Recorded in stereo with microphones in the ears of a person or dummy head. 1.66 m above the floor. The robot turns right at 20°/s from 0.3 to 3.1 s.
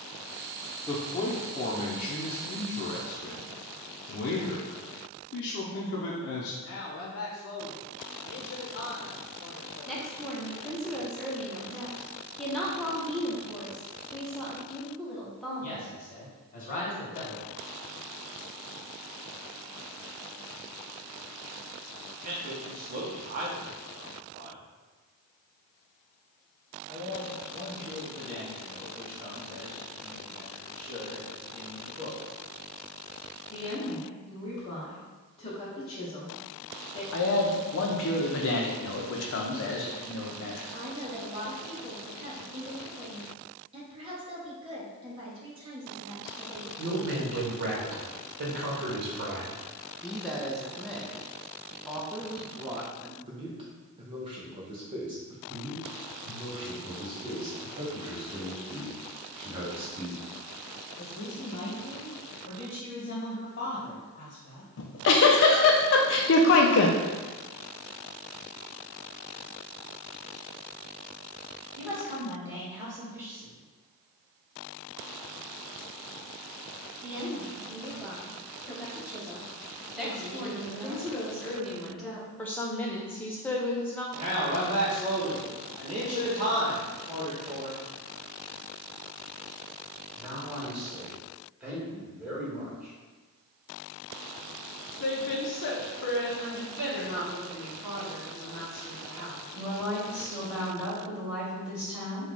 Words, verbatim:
The point formation is interesting. Later, we shall think of it as Now run back slowly. Each at a time. Next morning, Prince arose early, no doubt. He had not long been in the forest when he saw a beautiful little fawn. Yes, he said, as right as the devil. And it was slowly hiding for a while. I won't, won't be able to dance you know, which John said, should have seen the book. The young man, who replied, took up the chisel. I add one purely pedantic note, which comes as no natural. I know that a lot of people will count in different ways, and perhaps they'll be good and buy three times as much as they used. The old man became braggart and conquered his pride. Be that as it may, Arthur was brought and the mute emotion of his face, the mute emotion of his face, the carpenter's girl too. She had the steed. Was Lucy right then, or did she resemble her father? Asked Beth. You're quite good. You must come one day and have some fish soup. The young man, who replied, took up the chisel. Next morning, Prince arose early and went out. For some minutes, he stood with his knuckles. Now run back slowly, an inch at a time, ordered Fuller. Now I'm safe. Thank you very much. They'd been set free. I'd better not look any farther from the master of the house. Your life is still bound up with the life of this town?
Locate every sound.
0.9 s a man speaking: 25° left, 0.7 m; by 6.5 s 70° left, 0.7 m
6.6 s a man speaking: 60° left (ahead or behind), 0.9 m
9.9 s a woman speaking: centre (ahead or behind), 1.0 m
15.6 s a man speaking: 40° left (ahead or behind), 1.4 m
22.2 s a man speaking: 40° right (ahead or behind), 0.7 m
26.9 s a man speaking: 30° right (ahead or behind), 1.8 m
33.5 s a woman speaking: 25° left (ahead or behind), 1.1 m
37.1 s a man speaking: 65° left (ahead or behind), 0.7 m
40.7 s a woman speaking: 25° right (ahead or behind), 1.6 m
46.8 s a man speaking: 50° right (ahead or behind), 1.4 m
50.0 s a man speaking: 5° right (ahead or behind), 0.6 m
53.2 s a man speaking: 25° right (ahead or behind), 0.7 m
55.5 s a man speaking: 30° right (ahead or behind), 1.4 m
61.0 s a woman speaking: 50° left (ahead or behind), 1.4 m
64.8 s a giggle: 55° left (ahead or behind), 0.5 m
71.8 s a woman speaking: 10° right (ahead or behind), 1.9 m
77.0 s a woman speaking: 5° right (ahead or behind), 1.4 m
80.0 s a woman speaking: 5° left (ahead or behind), 1.5 m
82.4 s a woman speaking: 15° left (ahead or behind), 0.6 m
84.2 s a man speaking: 40° right (ahead or behind), 1.4 m
90.1 s a man speaking: 5° right (ahead or behind), 1.8 m
95.0 s a woman speaking: 50° left (ahead or behind), 0.8 m
96.4 s a woman speaking: 10° right (ahead or behind), 1.8 m
99.5 s a woman speaking: 10° right (ahead or behind), 1.4 m